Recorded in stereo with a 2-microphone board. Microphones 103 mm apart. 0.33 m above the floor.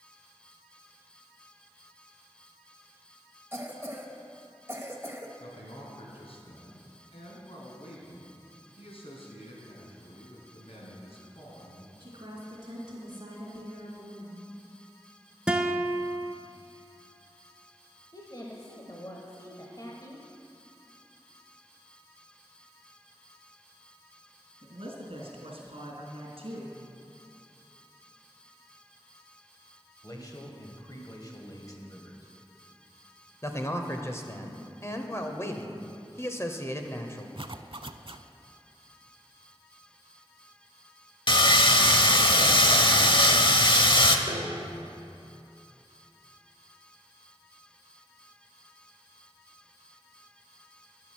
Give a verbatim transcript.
Nothing awkward just then, and while waiting, he associated naturally with the man in his palm. She crossed the tent to the side of the narrow room. You've never seen the world sweeter, have you? It was the best horse paw I ever had, too. Glacial and pre-glacial lakes and rivers. Nothing offered just then, and while waiting, he associated naturally.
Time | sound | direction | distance
3.5 | a cough | 20° right (ahead or behind) | 1.2 m
5.4 | a man speaking | 70° left (ahead or behind) | 3 m
12.0 | a woman speaking | 50° right (ahead or behind) | 3.5 m
15.5 | a guitar | 10° right (ahead or behind) | 0.8 m
18.1 | a woman speaking | 40° left (ahead or behind) | 1.2 m
24.6 | a man speaking | 65° right (ahead or behind) | 4 m
30.0 | a man speaking | 35° left (ahead or behind) | 1.7 m
33.4 | a man speaking | 25° left (ahead or behind) | 1.0 m
37.4 | a zipper | 55° right (ahead or behind) | 0.5 m
41.3 | sawing | 55° left (ahead or behind) | 0.8 m
44.3 | a piano | 55° right (ahead or behind) | 3.5 m